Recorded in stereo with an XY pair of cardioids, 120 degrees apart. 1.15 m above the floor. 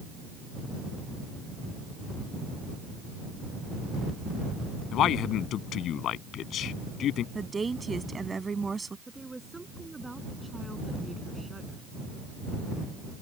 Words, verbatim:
If I hadn't took to you like pitch, do you think... The daintiest of every morsel. But there was something about the child that made her shudder.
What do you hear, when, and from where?
4.9 s a man speaking: 65° left
7.3 s a woman speaking: 20° right
9.1 s a woman speaking: 10° right